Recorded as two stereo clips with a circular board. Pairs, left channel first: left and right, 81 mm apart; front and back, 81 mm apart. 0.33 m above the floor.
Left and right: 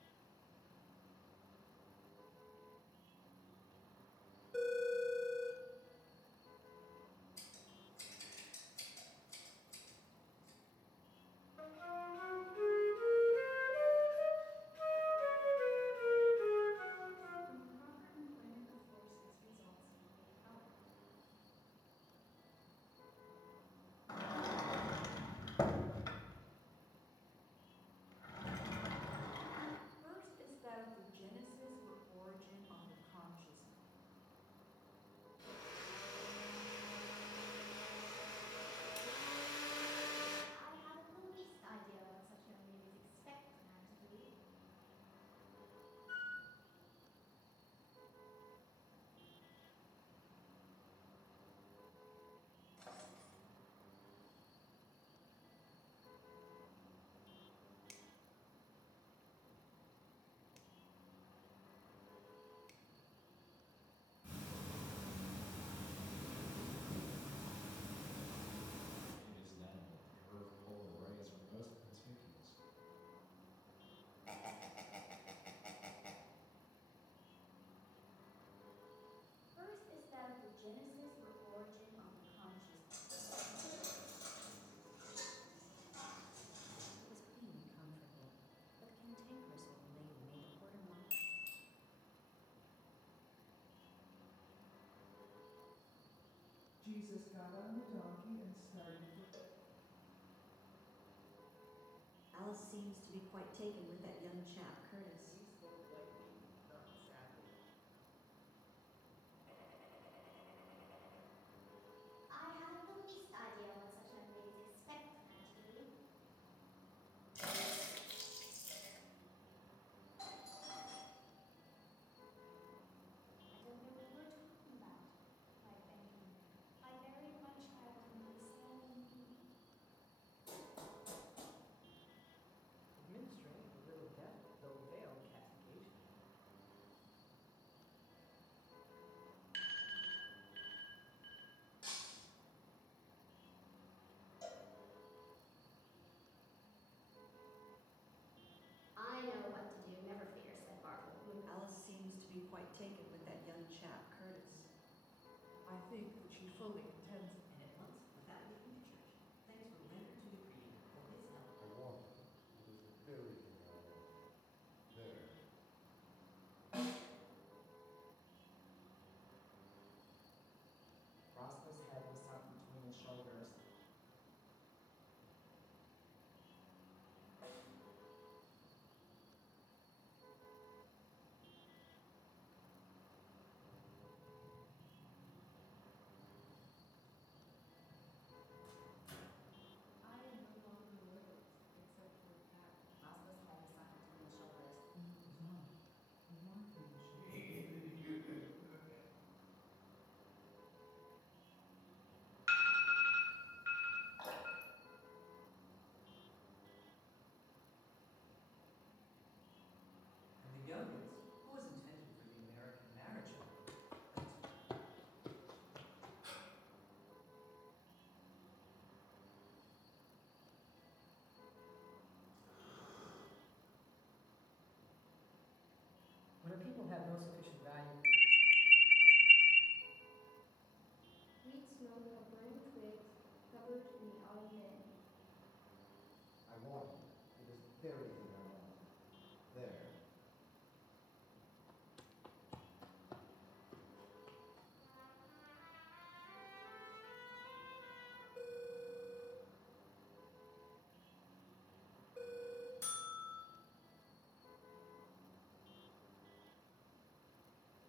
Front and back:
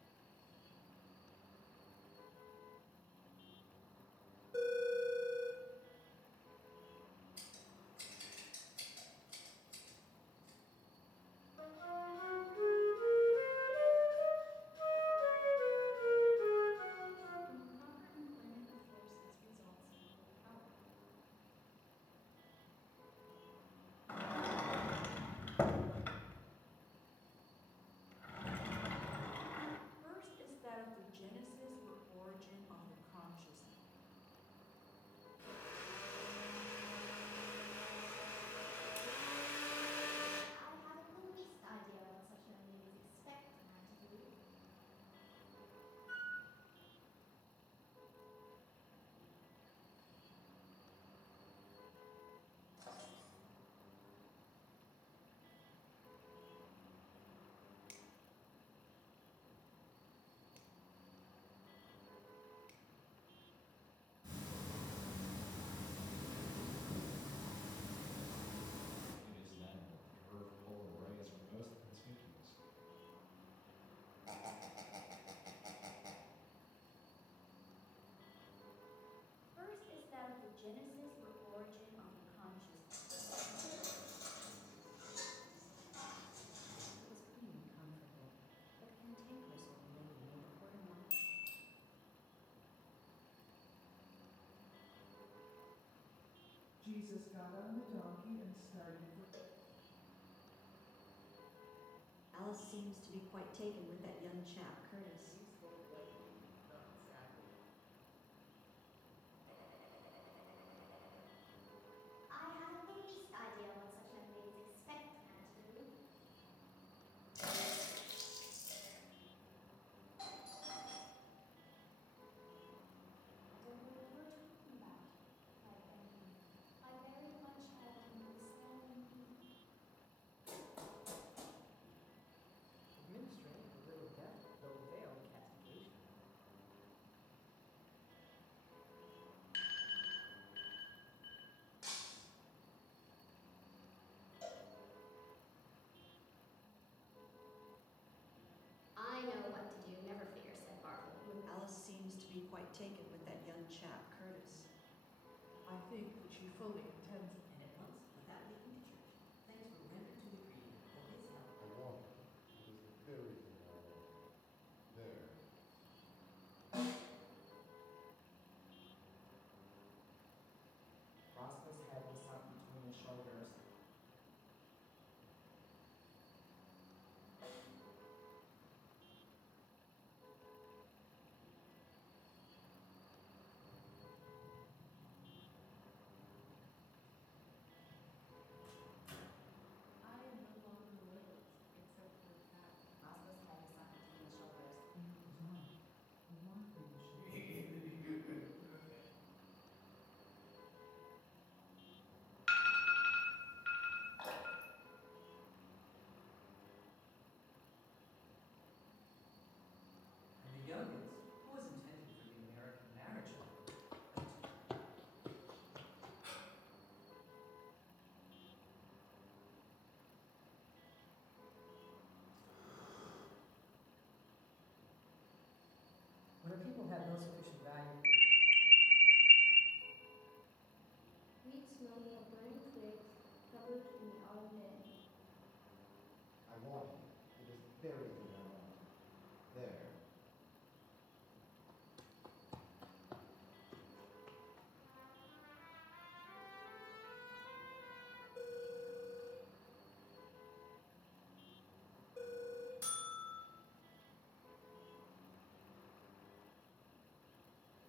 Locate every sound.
4.5 s a phone ringing: 175° left, 0.9 m
7.4 s scissors: 115° left, 2.0 m
11.6 s a flute: 20° left, 1.1 m
17.5 s a woman speaking: 75° left, 1.4 m
24.1 s a sliding door: 65° left, 0.6 m
30.0 s a woman speaking: 85° right, 1.2 m
35.4 s a blender: 65° left, 1.1 m
40.5 s a woman speaking: 165° right, 1.5 m
46.1 s a flute: 85° left, 2 m
52.8 s a drawer: 170° left, 1.1 m
57.9 s a finger snap: 170° left, 0.7 m
64.2 s ticking: 155° right, 3 m
69.2 s a man speaking: 105° left, 2.5 m
74.3 s a squeak: 165° left, 0.8 m
79.6 s a woman speaking: 95° right, 1.9 m
82.9 s a dropped coin: 55° left, 2.5 m
87.0 s a woman speaking: straight behind, 0.9 m
91.1 s a chime: 40° left, 1.5 m
96.8 s a woman speaking: 85° left, 1.9 m
99.3 s a cowbell: 120° right, 0.7 m
102.3 s a woman speaking: 105° right, 0.9 m
105.3 s a woman speaking: 140° right, 0.8 m
109.5 s a gunshot: 150° right, 2 m
112.3 s a woman speaking: 125° right, 2.5 m
117.3 s a crack: 30° left, 1.3 m
120.2 s a doorbell: 110° left, 2 m
123.5 s a woman speaking: 170° right, 2.0 m
130.5 s running footsteps: 100° left, 2.5 m; by 131.6 s 85° left, 1.4 m
133.0 s a man speaking: 130° left, 0.9 m
139.5 s an alarm: 45° left, 1.1 m
141.8 s breaking glass: 95° left, 2.5 m
144.4 s a cowbell: 75° left, 2 m
149.0 s a woman speaking: 90° right, 1.5 m
151.5 s a woman speaking: 85° right, 1.0 m
155.7 s a woman speaking: 55° left, 1.0 m
157.5 s a man speaking: 55° left, 2.5 m
161.6 s a man speaking: 45° right, 1.2 m
166.7 s a snare drum: 155° right, 1.9 m
171.3 s a woman speaking: 120° left, 1.9 m
177.4 s a snare drum: 55° right, 1.3 m
183.6 s tapping: 110° right, 1.2 m
188.6 s a microwave: 100° left, 2.5 m
190.0 s a woman speaking: 85° left, 2 m
193.0 s a woman speaking: 45° left, 2.5 m
194.9 s a woman speaking: 115° left, 2 m
197.1 s laughter: 145° right, 3 m
202.5 s an alarm: 85° right, 2.5 m
204.2 s dripping: 85° left, 1.7 m
210.4 s a man speaking: 115° left, 2 m
213.4 s footsteps: 20° left, 1.0 m; by 216.1 s 140° left, 1.3 m
216.2 s breathing: 120° right, 2.5 m
222.3 s breathing: 160° right, 2 m
226.4 s a man speaking: 150° right, 1.1 m
228.0 s an alarm: 5° left, 0.6 m
231.4 s a woman speaking: 65° left, 1.1 m
236.5 s a man speaking: 115° left, 1.1 m
241.7 s footsteps: 170° right, 0.6 m; by 244.6 s 80° left, 1.2 m
244.7 s a trumpet: 145° right, 2.5 m
248.4 s a phone ringing: 25° right, 0.7 m
252.8 s a buzzer: 130° left, 1.5 m